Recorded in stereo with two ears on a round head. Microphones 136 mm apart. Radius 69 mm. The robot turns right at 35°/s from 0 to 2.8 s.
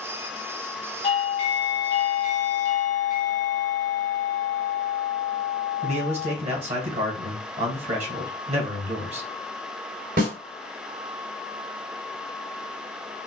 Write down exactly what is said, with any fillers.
The meal is taken outside the garden and on the threshold, never indoors.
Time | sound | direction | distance
1.0 | a doorbell | 40° left | 1.9 m
5.8 | a man speaking | 40° right (ahead or behind) | 1.6 m
10.2 | a snare drum | 65° right (ahead or behind) | 1.7 m